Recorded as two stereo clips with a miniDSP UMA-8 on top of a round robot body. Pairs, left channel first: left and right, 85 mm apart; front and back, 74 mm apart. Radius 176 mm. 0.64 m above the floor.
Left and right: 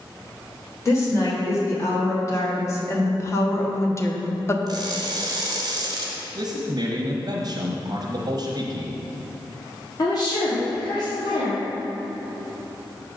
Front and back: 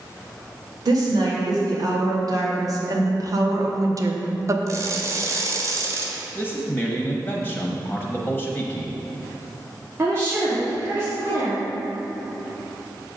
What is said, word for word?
This night is the hour of darkness and the power of winter. Of This is merely an invention, part of the Bolsheviki. I was sure, the cursed letter.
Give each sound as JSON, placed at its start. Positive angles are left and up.
{"t": 0.8, "sound": "a woman speaking", "azimuth_deg": 145, "distance_m": 2.5}
{"t": 4.7, "sound": "crushing", "azimuth_deg": -130, "distance_m": 1.2}
{"t": 6.3, "sound": "a man speaking", "azimuth_deg": -70, "distance_m": 1.1}
{"t": 10.0, "sound": "a woman speaking", "azimuth_deg": 125, "distance_m": 1.7}